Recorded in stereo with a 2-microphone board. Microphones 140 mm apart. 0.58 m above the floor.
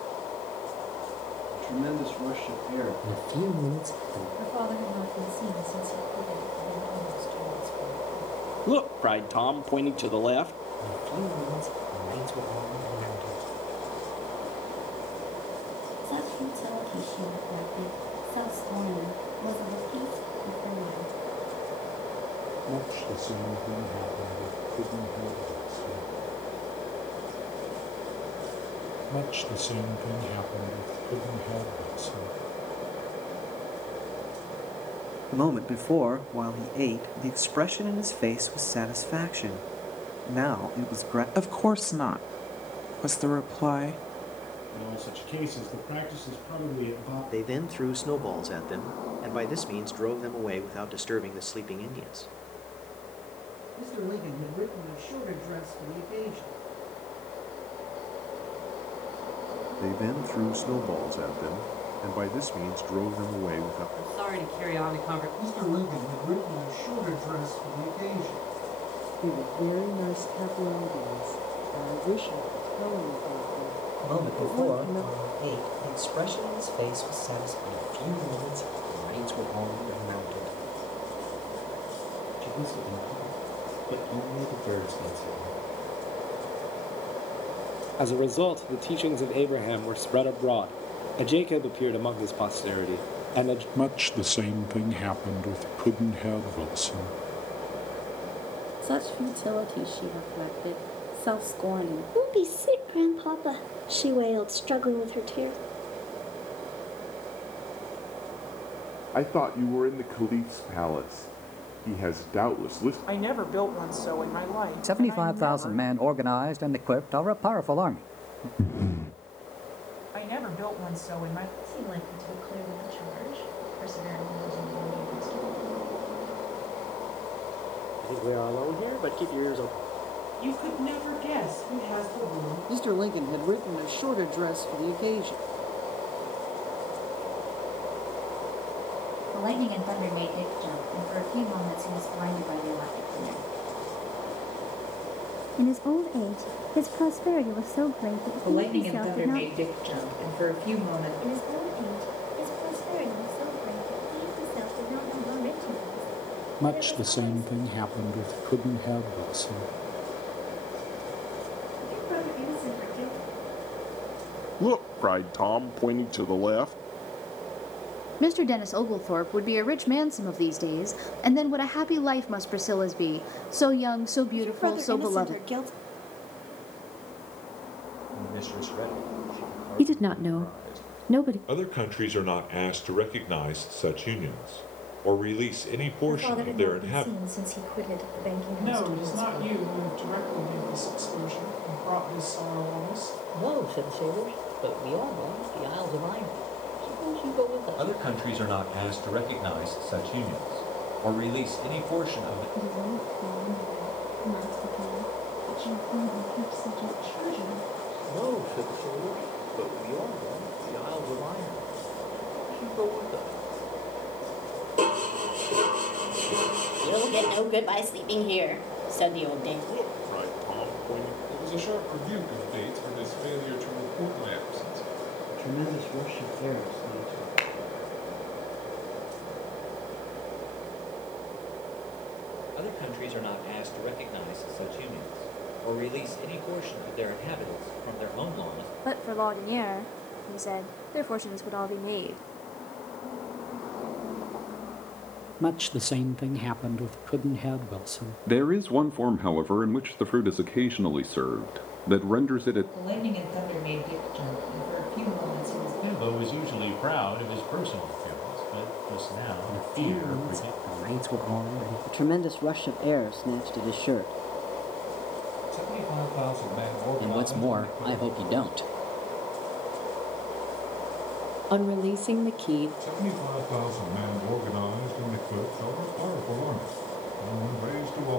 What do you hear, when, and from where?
1.5 s a man speaking: 45° right (ahead or behind), 5.5 m
3.0 s a man speaking: 30° right (ahead or behind), 1.3 m
4.4 s a woman speaking: 35° right (ahead or behind), 3 m
8.7 s a man speaking: 50° left (ahead or behind), 0.9 m
10.8 s a man speaking: 55° right (ahead or behind), 2.5 m
16.0 s a woman speaking: 55° right (ahead or behind), 5.5 m
22.7 s a man speaking: 25° right (ahead or behind), 1.6 m
29.1 s a man speaking: 50° left (ahead or behind), 1.9 m
35.3 s a man speaking: 15° right (ahead or behind), 1.0 m
41.4 s a woman speaking: centre (ahead or behind), 0.7 m
44.7 s a man speaking: 50° left (ahead or behind), 7.5 m
47.3 s a man speaking: 5° left (ahead or behind), 1.5 m
53.8 s a man speaking: 75° right (ahead or behind), 3.5 m
59.8 s a man speaking: 20° right (ahead or behind), 0.9 m
64.0 s a man speaking: 10° right (ahead or behind), 5 m
65.4 s a man speaking: 25° right (ahead or behind), 5 m
69.2 s a woman speaking: 40° left (ahead or behind), 1.1 m
74.0 s a man speaking: 40° right (ahead or behind), 3 m
77.7 s a man speaking: 45° right (ahead or behind), 2.5 m
82.4 s a man speaking: 55° left (ahead or behind), 6.5 m
88.0 s a man speaking: 45° left (ahead or behind), 0.9 m
93.8 s a man speaking: centre (ahead or behind), 0.9 m
98.8 s a woman speaking: 35° right (ahead or behind), 1.3 m
102.2 s a woman speaking: 45° right (ahead or behind), 1.4 m
109.1 s a man speaking: 15° left (ahead or behind), 1.1 m
113.1 s a woman speaking: 30° left (ahead or behind), 1.7 m
114.8 s a man speaking: 20° right (ahead or behind), 0.6 m
118.6 s breathing: 20° left (ahead or behind), 0.9 m
120.1 s a woman speaking: 25° left (ahead or behind), 3.5 m
121.6 s a woman speaking: 5° left (ahead or behind), 3 m
128.0 s a man speaking: 40° left (ahead or behind), 1.3 m
130.4 s a woman speaking: 55° left (ahead or behind), 6 m
132.7 s a man speaking: 35° right (ahead or behind), 0.9 m
139.3 s a woman speaking: 25° right (ahead or behind), 5 m
145.6 s a woman speaking: 20° left (ahead or behind), 0.6 m
148.4 s a woman speaking: 70° right (ahead or behind), 8 m
151.2 s a woman speaking: 70° right (ahead or behind), 3 m
156.6 s a man speaking: 30° left (ahead or behind), 1.0 m
161.8 s a woman speaking: 75° left (ahead or behind), 7.5 m
164.6 s a man speaking: 30° left (ahead or behind), 0.6 m
168.2 s a woman speaking: 25° left (ahead or behind), 1.0 m
174.3 s a woman speaking: 40° right (ahead or behind), 1.3 m
178.1 s a man speaking: 25° left (ahead or behind), 3 m
179.8 s a woman speaking: 15° right (ahead or behind), 0.8 m
181.5 s a man speaking: 60° left (ahead or behind), 1.8 m
186.1 s a woman speaking: 70° right (ahead or behind), 3 m
188.6 s a woman speaking: 60° right (ahead or behind), 5 m
193.3 s a man speaking: 55° right (ahead or behind), 2.5 m
197.8 s a man speaking: 35° right (ahead or behind), 4 m
202.6 s a woman speaking: 45° left (ahead or behind), 8 m
208.1 s a man speaking: 15° right (ahead or behind), 2.5 m
214.8 s dishes clattering: 70° right (ahead or behind), 1.5 m
216.8 s a man speaking: 50° left (ahead or behind), 2 m
219.7 s a man speaking: 50° left (ahead or behind), 1.9 m
221.3 s a man speaking: 50° right (ahead or behind), 4.5 m
225.3 s a man speaking: 55° left (ahead or behind), 5.5 m
227.4 s a clap: 70° left (ahead or behind), 2.5 m
232.6 s a man speaking: 65° left (ahead or behind), 2.5 m
238.8 s a woman speaking: 20° left (ahead or behind), 1.0 m
245.4 s a man speaking: 5° left (ahead or behind), 0.9 m
248.3 s a man speaking: 10° right (ahead or behind), 0.7 m
252.8 s a woman speaking: 40° left (ahead or behind), 8 m
255.8 s a man speaking: 35° left (ahead or behind), 3.5 m
259.5 s a man speaking: 20° right (ahead or behind), 1.2 m
261.9 s a man speaking: 35° left (ahead or behind), 0.7 m
265.5 s a man speaking: 55° left (ahead or behind), 5 m
267.0 s a man speaking: 35° right (ahead or behind), 0.8 m
271.5 s a woman speaking: 45° right (ahead or behind), 1.3 m
272.8 s a man speaking: 75° right (ahead or behind), 6 m